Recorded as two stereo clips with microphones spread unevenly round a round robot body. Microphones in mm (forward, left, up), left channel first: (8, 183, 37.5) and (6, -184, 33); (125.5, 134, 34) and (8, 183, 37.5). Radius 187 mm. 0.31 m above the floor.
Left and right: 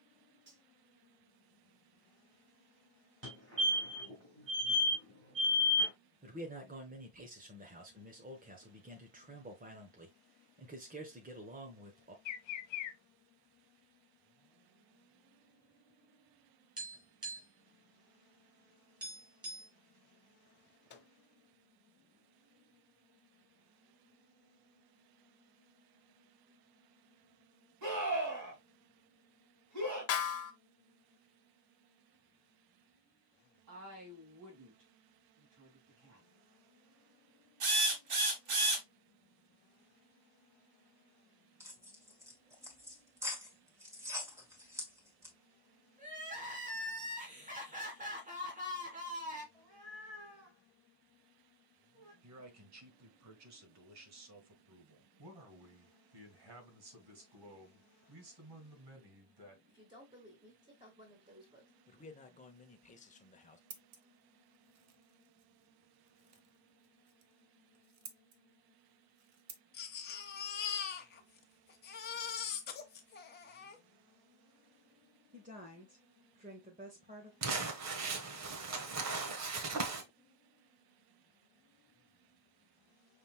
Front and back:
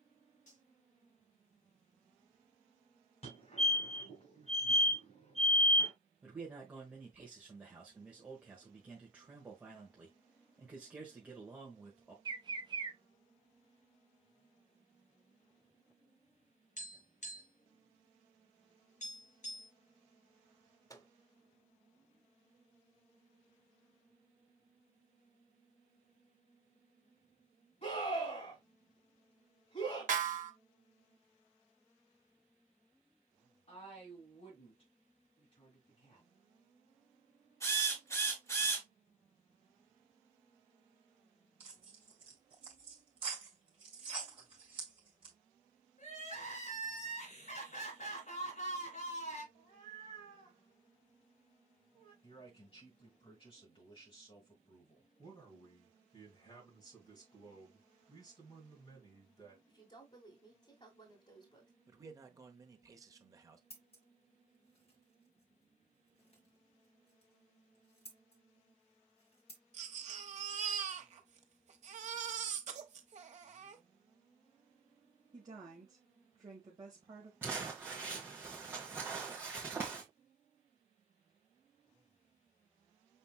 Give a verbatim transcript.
But we had not gone many paces from the house when Miss Oldcastle began to tremble violently, and could scarcely get along with all. I wouldn't, retorted the cat. Here I can cheaply purchase a delicious self-approval. What are we, the inhabitants of this globe, least among the many that... If you don't believe me, take out one of those books. But we had not gone many paces from the house. He dined, drank the best part of...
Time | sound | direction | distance
0.5 | cutlery clinking | 30° right | 3 m
3.2 | a fire alarm | 40° right | 3.5 m
6.2 | a man speaking | 130° right | 1.1 m
12.2 | a bird | 95° left | 0.8 m
16.8 | tapping | 10° right | 3 m
20.9 | a microwave | 35° left | 1.0 m
27.8 | a scream | 55° right | 2.5 m
30.1 | a snare drum | 145° left | 1.2 m
33.7 | a woman speaking | 55° right | 3 m
37.6 | a drill | 95° right | 2 m
41.6 | tearing paper | 170° right | 2.0 m
46.0 | crying | 20° right | 2 m
49.5 | a cat meowing | 55° right | 2.5 m
52.2 | a man speaking | 60° right | 1.3 m
55.2 | a man speaking | 80° right | 2.5 m
59.7 | a woman speaking | 20° right | 1.6 m
61.9 | a man speaking | 135° left | 0.9 m
63.7 | scissors | 55° right | 0.9 m
69.7 | a baby crying | 150° left | 1.0 m
75.3 | a woman speaking | 150° right | 1.2 m
77.4 | crumpling | 125° right | 1.1 m